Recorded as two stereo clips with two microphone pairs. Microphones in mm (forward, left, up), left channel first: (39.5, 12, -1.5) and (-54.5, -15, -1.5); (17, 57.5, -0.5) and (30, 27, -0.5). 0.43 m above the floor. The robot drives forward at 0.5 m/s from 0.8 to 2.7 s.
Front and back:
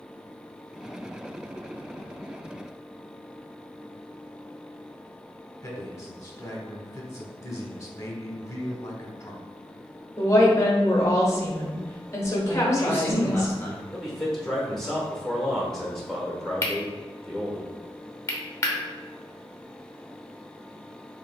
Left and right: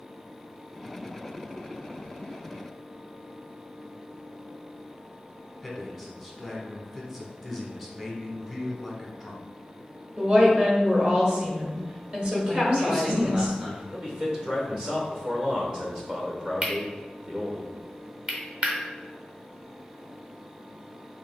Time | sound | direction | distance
5.6 | a man speaking | 15° left | 0.8 m
10.2 | a woman speaking | 35° right | 1.1 m
12.5 | a man speaking | 20° right | 1.2 m
13.9 | a man speaking | 70° right | 1.1 m
16.6 | cutlery clinking | 35° right | 0.7 m